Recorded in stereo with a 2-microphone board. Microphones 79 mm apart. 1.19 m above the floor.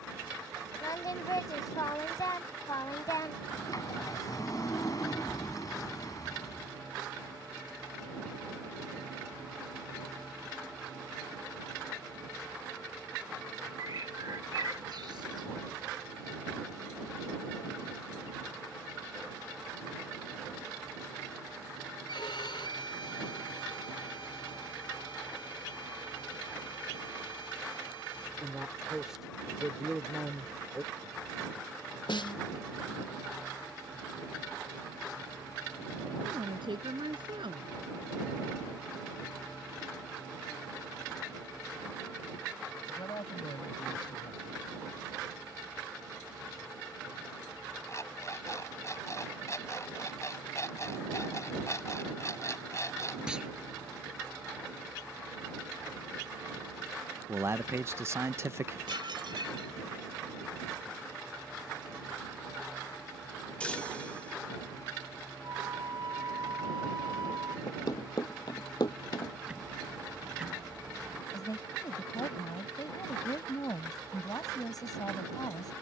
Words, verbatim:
London Bridge is falling down, falling down. In that post, the bearded men. Oh. I want to take her myself. What happened there with you, sweetheart? We'll add a page to scientific. As they quitted the courtyard, they heard a great noise, and Graciosa saw the palace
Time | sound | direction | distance
0.8 | singing | 50° left (ahead or behind) | ?
3.5 | a sliding door | 50° left (ahead or behind) | ?
13.8 | a bird | 60° right (ahead or behind) | ?
22.1 | a violin | 85° left | ?
28.4 | a man speaking | 10° right (ahead or behind) | ?
32.1 | a snare drum | 75° left (ahead or behind) | ?
36.2 | a woman speaking | 85° right | ?
42.9 | a man speaking | 70° left (ahead or behind) | ?
47.9 | an alarm clock | 40° left (ahead or behind) | ?
53.3 | a clunk | 10° right (ahead or behind) | ?
57.3 | a man speaking | 35° right (ahead or behind) | ?
58.9 | dishes clattering | 80° right | ?
63.6 | a chime | 15° left (ahead or behind) | ?
65.4 | a flute | 55° right (ahead or behind) | ?
67.7 | running footsteps | 55° left (ahead or behind) | ?
69.5 | ticking | 10° right (ahead or behind) | ?
71.3 | a woman speaking | 50° left (ahead or behind) | ?